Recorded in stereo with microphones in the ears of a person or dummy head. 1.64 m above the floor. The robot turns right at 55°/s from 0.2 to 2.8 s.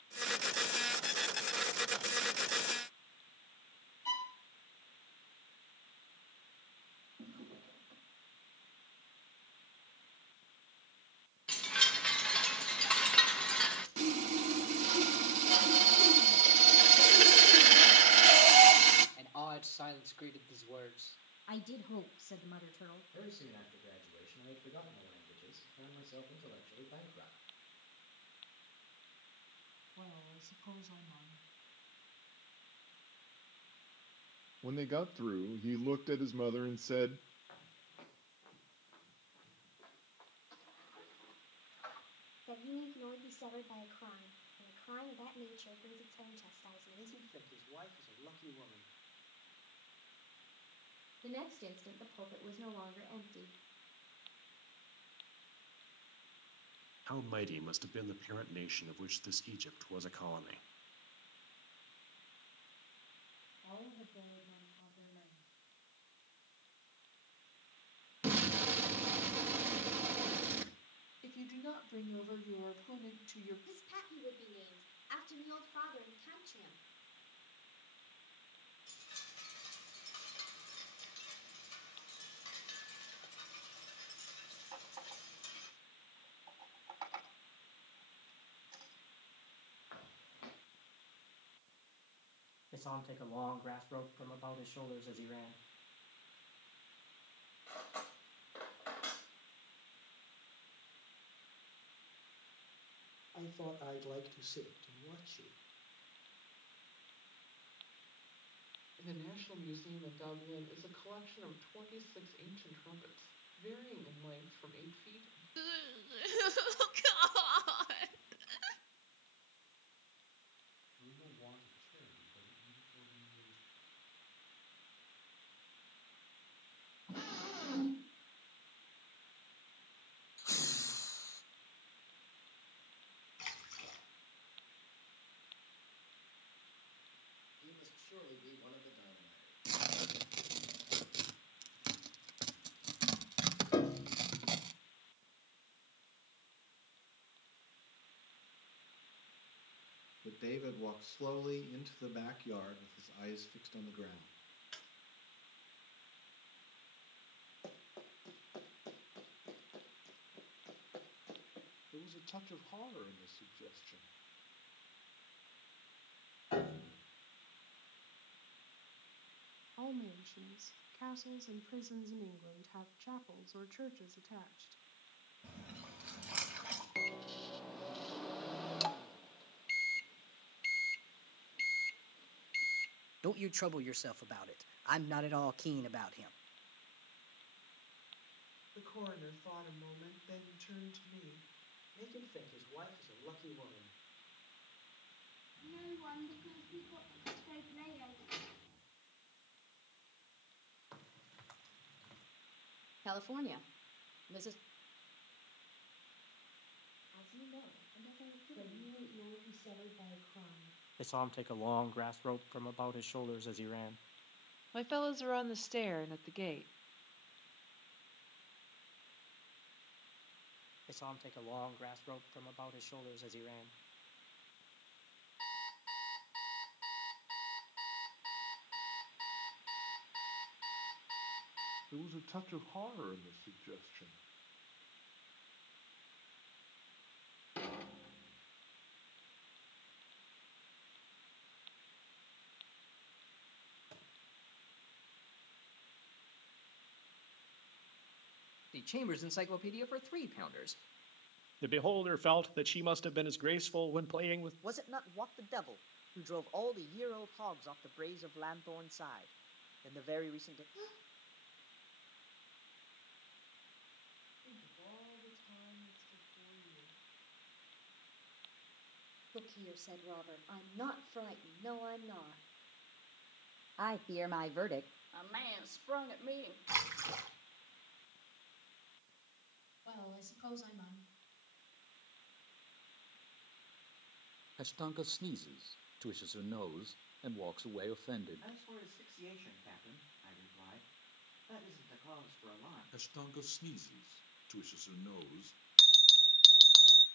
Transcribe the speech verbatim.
An awed silence greeted these words. "I did hope," said the Mother Turtle. "Very soon after graduation, I had forgotten the languages and found myself intellectually bankrupt." "Well, I suppose I'm on." When they got through, he looked at his mother and said, "That union can only be severed by a crime, and a crime of that nature brings its own chastisement." Isn't that his wife is a lucky woman? The next instant, the pulpit was no longer empty. How mighty must have been the parent nation of which this Egypt was a colony. All had borrowed money on their land. If you do not bring over your opponent to your... His pappy would be named, after the old father in the camp tramp. They saw him take a long grass rope from about his shoulders as he ran. I thought I'd like to sit and watch you. In the National Museum in Dublin is a collection of twenty-six ancient trumpets, varying in length from eight feet. Oh, God! We will want a chair because it will be used. He must surely be one of the dynamiters. But David walked slowly into the backyard with his eyes fixed on the ground. There was a touch of horror in this suggestion. All mansions, castles, and prisons in England have chapels or churches attached. Don't you trouble yourself about it. I'm not at all keen about him. The coroner thought a moment, then turned to me. Make him think his wife is a lucky woman. No one, because we've got to go play out. California. Missus As you know, and as I repeat, the union can only be severed by a crime. They saw him take a long grass rope from about his shoulders as he ran. My fellows are on the stair and at the gate. They saw him take a long grass rope from about his shoulders as he ran. There was a touch of horror in this suggestion. The Chambers Encyclopedia for three-pounders. The beholder felt that she must have been as graceful when playing with... Was it not Wat the Devil, who drove all the year-old hogs off the braes of Lanthorn side? In the very recent... Think of all the time that's before you. Look here, said Robert. I'm not frightened. No, I'm not. I fear my verdict. A man sprung at me and... Well, I suppose I'm on. Kashtanka sneezes, twishes her nose, and walks away offended. As for asphyxiation, Captain, I reply, that isn't a cause for alarm. Kashtanka sneezes, twishes her nose,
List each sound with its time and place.
4.0 s a violin: 20° left (ahead or behind), 6.5 m
7.2 s a drawer: 35° right (ahead or behind), 1.6 m
11.5 s a chime: 5° left (ahead or behind), 1.9 m
14.0 s sawing: 40° right (ahead or behind), 1.4 m
19.2 s a man speaking: 10° left (ahead or behind), 3.5 m
21.5 s a woman speaking: 70° left (ahead or behind), 1.5 m
23.1 s a man speaking: 50° left (ahead or behind), 9 m
30.0 s a woman speaking: 75° right (ahead or behind), 2.5 m
34.6 s a man speaking: 25° right (ahead or behind), 0.6 m
37.5 s footsteps: 45° left (ahead or behind), 6 m; by 42.0 s 15° left (ahead or behind), 10.5 m
42.5 s a woman speaking: 40° left (ahead or behind), 3 m
46.9 s a man speaking: 15° left (ahead or behind), 5.5 m
51.2 s a woman speaking: 20° right (ahead or behind), 3 m
57.1 s a man speaking: 85° right, 1.2 m
63.6 s a woman speaking: 50° left (ahead or behind), 4 m
68.2 s an explosion: 15° right (ahead or behind), 2.5 m
71.2 s a woman speaking: 60° left (ahead or behind), 3.5 m
73.7 s a woman speaking: 55° left (ahead or behind), 5.5 m
78.9 s a chime: 35° left (ahead or behind), 3.5 m
84.7 s a running tap: 25° right (ahead or behind), 7.5 m
89.9 s footsteps: 75° left (ahead or behind), 7.5 m
92.7 s a man speaking: 30° left (ahead or behind), 3 m
97.7 s cutlery clinking: 15° left (ahead or behind), 5.5 m
103.3 s a man speaking: 20° left (ahead or behind), 6.5 m
109.0 s a woman speaking: 5° left (ahead or behind), 6.5 m
115.6 s crying: 60° right (ahead or behind), 0.7 m
121.0 s a man speaking: 50° left (ahead or behind), 7.5 m
127.1 s a scream: 20° left (ahead or behind), 9.5 m
130.4 s laughter: 20° left (ahead or behind), 0.6 m
133.4 s a splash: 45° left (ahead or behind), 3.5 m
137.6 s a man speaking: 75° left (ahead or behind), 9 m
139.7 s tearing paper: 30° right (ahead or behind), 1.0 m
143.7 s a piano: 15° left (ahead or behind), 0.5 m
150.2 s a man speaking: 55° left (ahead or behind), 3 m
154.7 s a squeak: 5° left (ahead or behind), 4 m
157.6 s running footsteps: 20° left (ahead or behind), 6.5 m
161.9 s a man speaking: 25° left (ahead or behind), 2.5 m
166.5 s a piano: 35° left (ahead or behind), 4.5 m
169.8 s a woman speaking: 75° right (ahead or behind), 1.8 m
175.4 s chewing: 5° right (ahead or behind), 9.5 m
176.9 s a microwave: centre (ahead or behind), 0.7 m
183.2 s a man speaking: 55° right (ahead or behind), 0.5 m
188.8 s a woman speaking: 70° left (ahead or behind), 5.5 m
191.9 s a man speaking: 15° left (ahead or behind), 7 m
195.6 s a child speaking: 5° left (ahead or behind), 9.5 m
200.9 s a crack: centre (ahead or behind), 6.5 m
203.1 s a woman speaking: 20° right (ahead or behind), 1.8 m
207.1 s a woman speaking: 55° left (ahead or behind), 3 m
208.6 s a woman speaking: 25° left (ahead or behind), 9 m
211.0 s a man speaking: 35° left (ahead or behind), 0.7 m
214.7 s a woman speaking: centre (ahead or behind), 1.0 m
220.9 s a man speaking: 20° left (ahead or behind), 1.1 m
225.4 s an alarm clock: 5° left (ahead or behind), 3.5 m
231.9 s a man speaking: 10° right (ahead or behind), 1.7 m
237.6 s dishes clattering: 10° left (ahead or behind), 3.5 m
243.9 s a thud: 40° right (ahead or behind), 3.5 m
248.7 s a man speaking: 50° left (ahead or behind), 1.4 m
251.6 s a man speaking: 35° right (ahead or behind), 0.7 m
254.6 s a man speaking: 20° right (ahead or behind), 0.9 m
260.7 s a gasp: 40° left (ahead or behind), 9 m
264.4 s a woman speaking: 60° left (ahead or behind), 7 m
269.3 s a woman speaking: 25° right (ahead or behind), 2.5 m
273.8 s a woman speaking: 20° right (ahead or behind), 0.8 m
275.1 s a woman speaking: 20° right (ahead or behind), 3 m
276.7 s a splash: 15° right (ahead or behind), 3.5 m
279.9 s a woman speaking: 65° left (ahead or behind), 8 m
284.6 s a man speaking: 20° right (ahead or behind), 0.5 m
288.4 s a man speaking: 5° right (ahead or behind), 6 m
292.9 s a man speaking: 80° left, 1.7 m
295.8 s a bell: 5° right (ahead or behind), 0.9 m